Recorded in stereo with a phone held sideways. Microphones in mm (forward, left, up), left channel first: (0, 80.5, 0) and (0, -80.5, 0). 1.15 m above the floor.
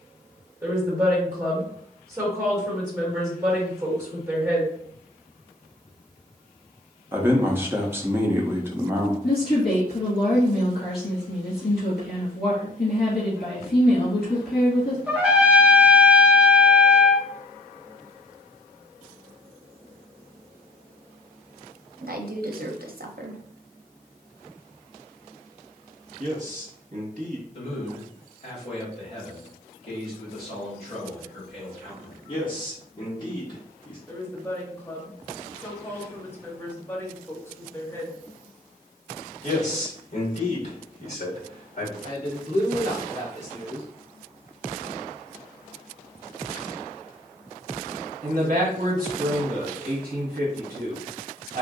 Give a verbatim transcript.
There was the budding club, so called from its members budding folks with their head. I bent my steps immediately to the mouth. Mister Bate put a large male Carcinus mutus into a pan of water, inhabited by a female which was paired with a... I do deserve to suffer. Yes, indeed. The moon, halfway up to heaven, gazed with a solemn trouble at her pale countenance. Yes, indeed. There was the budding club, so called from its members budding folks with their head. Yes, indeed, he said. I've, I've been blue enough about this news. In the backward spring of eighteen fifty-two,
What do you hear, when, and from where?
0.6 s a woman speaking: 15° right (ahead or behind), 1.5 m
7.1 s a man speaking: 15° right (ahead or behind), 0.7 m
9.2 s a woman speaking: 75° left (ahead or behind), 1.7 m
15.1 s a trumpet: 5° right (ahead or behind), 0.5 m
22.0 s a woman speaking: 70° right (ahead or behind), 0.6 m
26.2 s a man speaking: 50° right (ahead or behind), 1.1 m
27.5 s a man speaking: 40° left (ahead or behind), 1.9 m
32.3 s a man speaking: 30° left (ahead or behind), 1.2 m
34.1 s a woman speaking: 15° left (ahead or behind), 1.2 m
39.4 s a man speaking: 45° left (ahead or behind), 2.0 m
42.0 s a man speaking: 45° right (ahead or behind), 1.4 m
48.2 s a man speaking: 60° right (ahead or behind), 0.8 m